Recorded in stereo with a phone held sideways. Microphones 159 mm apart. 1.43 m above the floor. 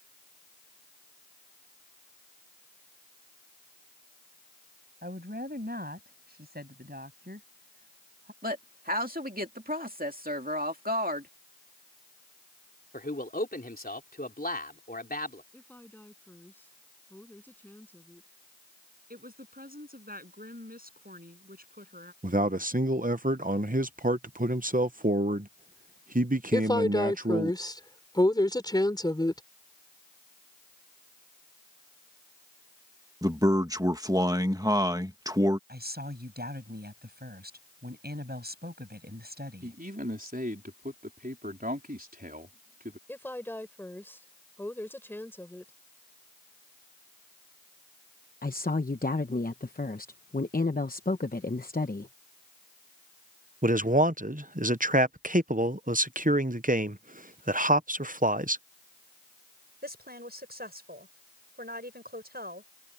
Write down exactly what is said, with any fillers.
"I would rather not," she said to the doctor. "But how shall we get the process server off guard?" "For who will open himself to a blab or a babbler?" "If I die first, oh, there's a chance of it." It was the presence of that grim Miss Corny which put her out. Without a single effort on his part to put himself forward, he became if I a natural... die first, oh, there's a chance of it. The birds were flying high toward... I saw you doubted me at the first, when Annabelle spoke of it in the study. He even essayed to put the paper donkey's tail to the... If I die first, oh, there's a chance of it. I saw you doubted me at the first, when Annabelle spoke of it in the study. What is wanted is a trap capable of securing the game that hops or flies. This plan was successful, for not even Clotel,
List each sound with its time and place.
5.0 s a woman speaking: 85° right; by 8.3 s 75° right (ahead or behind)
8.4 s a woman speaking: 65° right (ahead or behind)
12.9 s a man speaking: 70° left (ahead or behind)
15.5 s a woman speaking: 10° left (ahead or behind)
19.1 s a woman speaking: 65° right (ahead or behind)
22.2 s a man speaking: 60° right (ahead or behind)
26.5 s a woman speaking: 25° left (ahead or behind)
33.2 s a man speaking: 25° right (ahead or behind)
35.7 s a woman speaking: 85° right
39.6 s a man speaking: 65° right (ahead or behind)
43.1 s a woman speaking: 15° left (ahead or behind)
48.4 s a woman speaking: 65° left (ahead or behind)
53.6 s a man speaking: 55° right (ahead or behind)
59.8 s a woman speaking: 85° right